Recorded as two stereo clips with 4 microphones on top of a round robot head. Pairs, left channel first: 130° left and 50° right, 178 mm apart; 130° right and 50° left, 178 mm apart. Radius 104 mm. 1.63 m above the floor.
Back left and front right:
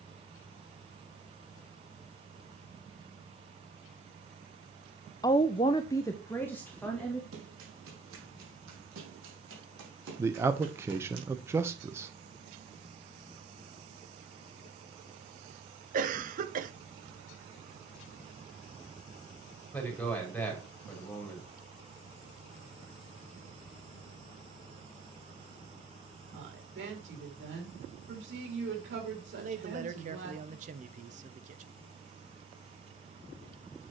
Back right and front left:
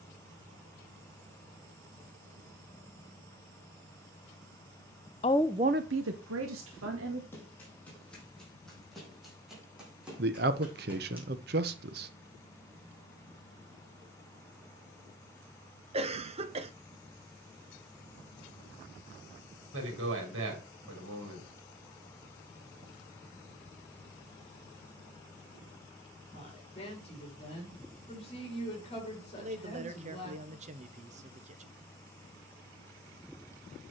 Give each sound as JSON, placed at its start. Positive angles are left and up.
{"t": 5.2, "sound": "a woman speaking", "azimuth_deg": -170, "distance_m": 0.6}
{"t": 7.3, "sound": "running footsteps", "azimuth_deg": -50, "distance_m": 4.0}
{"t": 10.2, "sound": "a man speaking", "azimuth_deg": 25, "distance_m": 0.9}
{"t": 15.9, "sound": "a cough", "azimuth_deg": -5, "distance_m": 0.9}
{"t": 19.7, "sound": "a man speaking", "azimuth_deg": 45, "distance_m": 4.5}
{"t": 26.3, "sound": "a woman speaking", "azimuth_deg": -70, "distance_m": 5.0}
{"t": 29.4, "sound": "a man speaking", "azimuth_deg": 0, "distance_m": 1.1}